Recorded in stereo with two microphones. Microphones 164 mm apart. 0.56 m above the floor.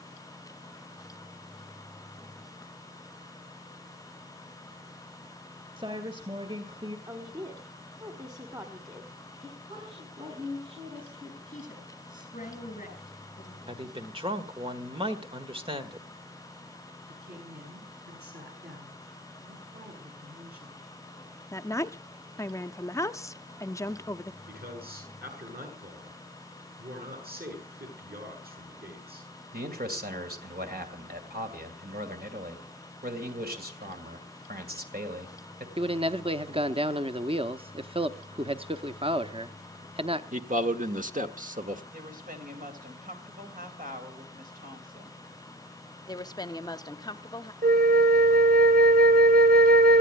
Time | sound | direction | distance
5.8 | a woman speaking | 30° right (ahead or behind) | 2.5 m
7.1 | a woman speaking | 25° right (ahead or behind) | 1.7 m
9.4 | a woman speaking | 35° right (ahead or behind) | 5 m
11.5 | a woman speaking | 45° left (ahead or behind) | 5.5 m
13.7 | a man speaking | 35° right (ahead or behind) | 1.6 m
17.1 | a woman speaking | 75° right (ahead or behind) | 8 m
21.5 | a woman speaking | 20° left (ahead or behind) | 0.6 m
24.5 | a man speaking | 70° right (ahead or behind) | 7.5 m
29.5 | a man speaking | 70° right (ahead or behind) | 2 m
35.8 | a man speaking | 35° right (ahead or behind) | 0.7 m
40.3 | a man speaking | 55° right (ahead or behind) | 1.2 m
41.9 | a woman speaking | 60° right (ahead or behind) | 3.5 m
46.1 | a woman speaking | 25° left (ahead or behind) | 0.8 m
47.6 | a flute | 70° right (ahead or behind) | 1.0 m